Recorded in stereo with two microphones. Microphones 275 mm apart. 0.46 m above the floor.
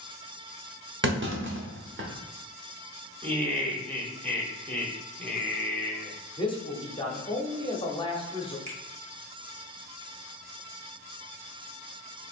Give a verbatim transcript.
This will be done only as a last resort.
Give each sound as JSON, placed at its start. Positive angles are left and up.
{"t": 1.0, "sound": "a clunk", "side_deg": -45, "distance_m": 0.7}
{"t": 3.2, "sound": "laughter", "side_deg": 5, "distance_m": 1.1}
{"t": 6.4, "sound": "a man speaking", "side_deg": 20, "distance_m": 0.7}
{"t": 8.7, "sound": "a finger snap", "side_deg": -25, "distance_m": 1.3}